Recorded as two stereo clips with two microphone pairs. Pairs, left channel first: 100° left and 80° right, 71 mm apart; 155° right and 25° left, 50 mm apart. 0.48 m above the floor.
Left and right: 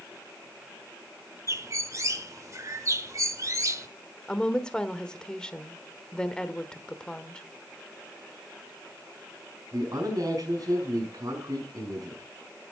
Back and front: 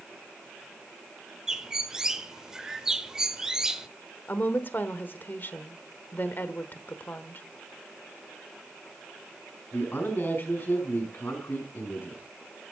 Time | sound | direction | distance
1.5 | a bird | 50° right | 1.0 m
4.3 | a woman speaking | 175° left | 1.1 m
9.7 | a man speaking | 110° right | 5 m